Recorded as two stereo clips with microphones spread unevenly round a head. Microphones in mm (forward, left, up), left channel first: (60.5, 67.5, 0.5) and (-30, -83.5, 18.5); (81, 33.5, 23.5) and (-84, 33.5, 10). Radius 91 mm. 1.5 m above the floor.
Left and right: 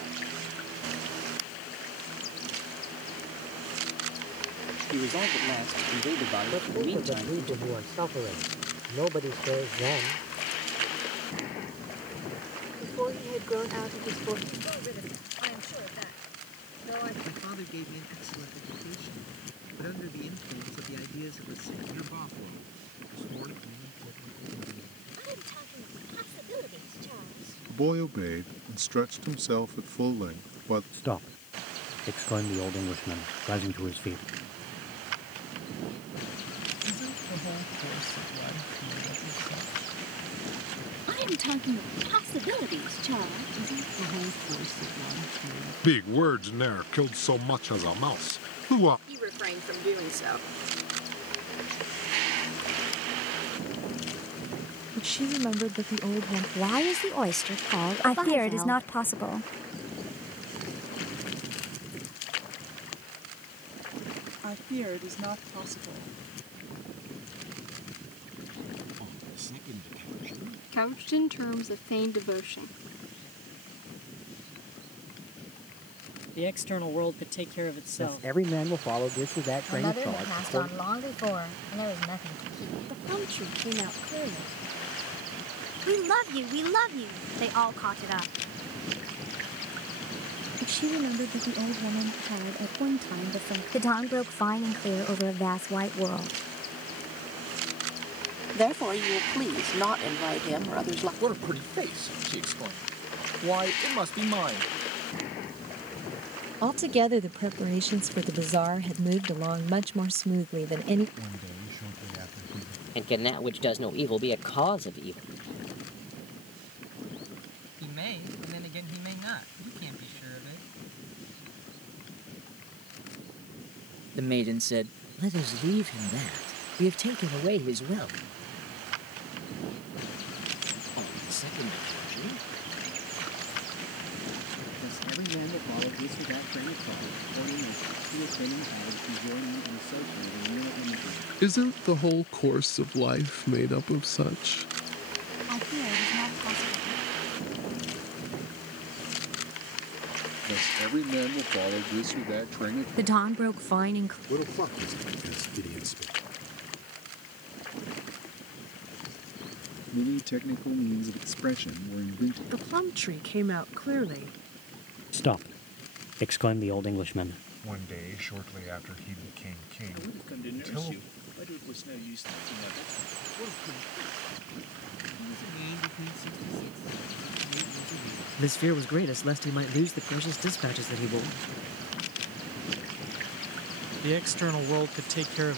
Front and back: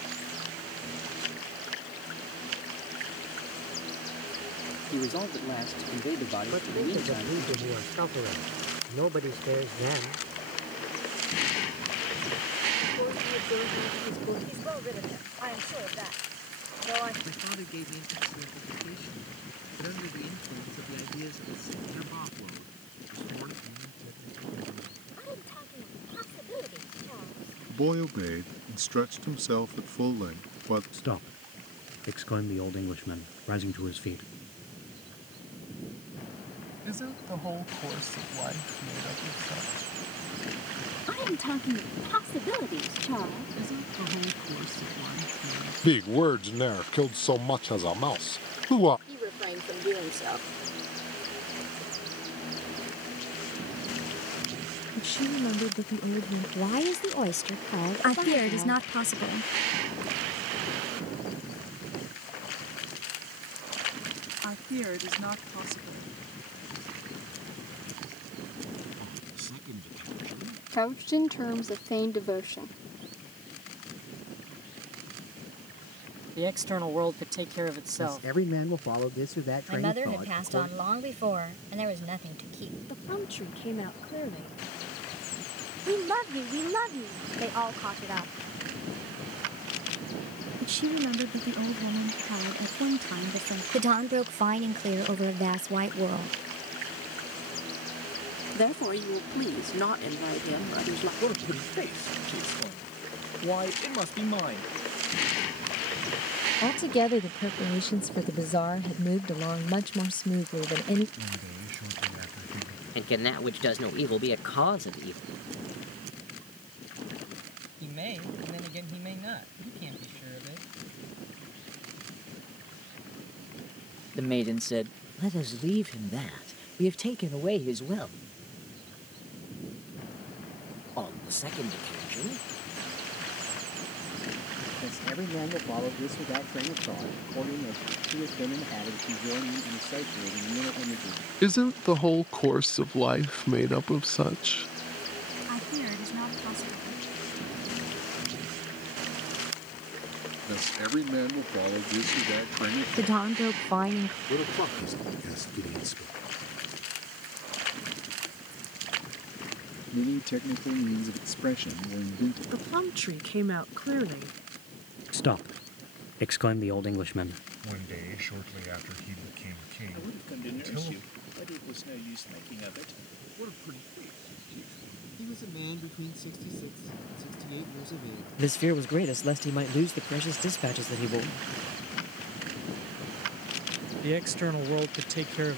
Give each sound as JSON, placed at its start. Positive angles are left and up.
{"t": 4.9, "sound": "a man speaking", "azimuth_deg": -65}
{"t": 6.5, "sound": "a man speaking", "azimuth_deg": 170}
{"t": 12.8, "sound": "a woman speaking", "azimuth_deg": -35}
{"t": 14.5, "sound": "a woman speaking", "azimuth_deg": 100}
{"t": 17.2, "sound": "a man speaking", "azimuth_deg": 30}
{"t": 21.9, "sound": "a man speaking", "azimuth_deg": -160}
{"t": 23.6, "sound": "a man speaking", "azimuth_deg": -165}
{"t": 25.2, "sound": "a woman speaking", "azimuth_deg": -80}
{"t": 27.7, "sound": "a man speaking", "azimuth_deg": -155}
{"t": 30.9, "sound": "a man speaking", "azimuth_deg": -20}
{"t": 36.9, "sound": "a woman speaking", "azimuth_deg": 105}
{"t": 41.1, "sound": "a woman speaking", "azimuth_deg": -80}
{"t": 43.6, "sound": "a woman speaking", "azimuth_deg": 180}
{"t": 45.8, "sound": "a man speaking", "azimuth_deg": 60}
{"t": 49.1, "sound": "a woman speaking", "azimuth_deg": -110}
{"t": 55.0, "sound": "a woman speaking", "azimuth_deg": -35}
{"t": 56.5, "sound": "a woman speaking", "azimuth_deg": -35}
{"t": 58.0, "sound": "a woman speaking", "azimuth_deg": -20}
{"t": 64.4, "sound": "a woman speaking", "azimuth_deg": 180}
{"t": 69.0, "sound": "a man speaking", "azimuth_deg": -175}
{"t": 70.7, "sound": "a woman speaking", "azimuth_deg": 70}
{"t": 76.4, "sound": "a man speaking", "azimuth_deg": 110}
{"t": 78.0, "sound": "a man speaking", "azimuth_deg": -20}
{"t": 79.7, "sound": "a woman speaking", "azimuth_deg": 130}
{"t": 82.9, "sound": "a woman speaking", "azimuth_deg": -60}
{"t": 85.9, "sound": "a woman speaking", "azimuth_deg": -105}
{"t": 90.6, "sound": "a woman speaking", "azimuth_deg": -165}
{"t": 93.7, "sound": "a woman speaking", "azimuth_deg": 135}
{"t": 98.5, "sound": "a woman speaking", "azimuth_deg": -30}
{"t": 101.2, "sound": "a man speaking", "azimuth_deg": -55}
{"t": 106.6, "sound": "a woman speaking", "azimuth_deg": -65}
{"t": 111.2, "sound": "a man speaking", "azimuth_deg": 170}
{"t": 113.0, "sound": "a man speaking", "azimuth_deg": 0}
{"t": 117.8, "sound": "a man speaking", "azimuth_deg": -125}
{"t": 124.2, "sound": "a man speaking", "azimuth_deg": -85}
{"t": 131.0, "sound": "a man speaking", "azimuth_deg": 80}
{"t": 134.8, "sound": "a man speaking", "azimuth_deg": 75}
{"t": 141.4, "sound": "a woman speaking", "azimuth_deg": 85}
{"t": 145.5, "sound": "a woman speaking", "azimuth_deg": 165}
{"t": 150.5, "sound": "a man speaking", "azimuth_deg": -165}
{"t": 153.0, "sound": "a woman speaking", "azimuth_deg": -95}
{"t": 154.3, "sound": "a man speaking", "azimuth_deg": 25}
{"t": 159.9, "sound": "a man speaking", "azimuth_deg": 35}
{"t": 162.5, "sound": "a woman speaking", "azimuth_deg": -150}
{"t": 165.1, "sound": "a man speaking", "azimuth_deg": 10}
{"t": 167.6, "sound": "a man speaking", "azimuth_deg": 150}
{"t": 169.9, "sound": "a man speaking", "azimuth_deg": 30}
{"t": 173.4, "sound": "a man speaking", "azimuth_deg": 160}
{"t": 175.2, "sound": "a man speaking", "azimuth_deg": 65}
{"t": 178.4, "sound": "a man speaking", "azimuth_deg": 45}
{"t": 184.0, "sound": "a man speaking", "azimuth_deg": -135}